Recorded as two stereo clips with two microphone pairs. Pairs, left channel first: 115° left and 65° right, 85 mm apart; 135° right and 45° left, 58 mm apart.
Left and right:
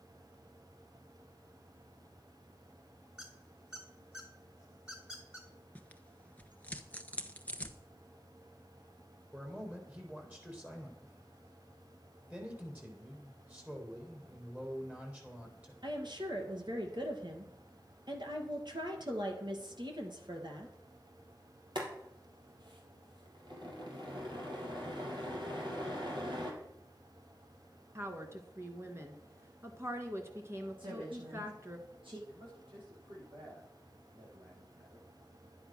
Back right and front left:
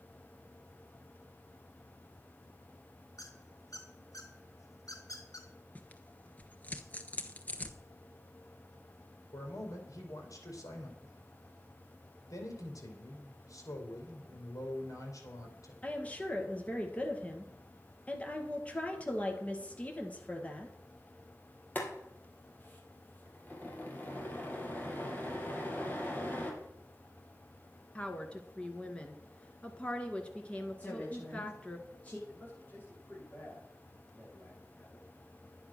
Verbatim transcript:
For a moment, he watched her silently. Then he continued, slowly, in low, nonchalant tones. I am sure it was very good of him, and I will try to like Miss Stevens for that. Power to free women, a party which became a potent factor. She, it must have tasted pretty bad.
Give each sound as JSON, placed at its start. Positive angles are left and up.
{"t": 3.2, "sound": "a squeak", "azimuth_deg": -145, "distance_m": 3.5}
{"t": 5.8, "sound": "tearing paper", "azimuth_deg": 175, "distance_m": 1.1}
{"t": 9.3, "sound": "a man speaking", "azimuth_deg": -135, "distance_m": 4.5}
{"t": 15.8, "sound": "a woman speaking", "azimuth_deg": -70, "distance_m": 3.0}
{"t": 21.8, "sound": "boiling", "azimuth_deg": -80, "distance_m": 3.5}
{"t": 27.9, "sound": "a woman speaking", "azimuth_deg": -80, "distance_m": 1.8}
{"t": 30.8, "sound": "a woman speaking", "azimuth_deg": -70, "distance_m": 7.0}
{"t": 32.3, "sound": "a man speaking", "azimuth_deg": -80, "distance_m": 9.0}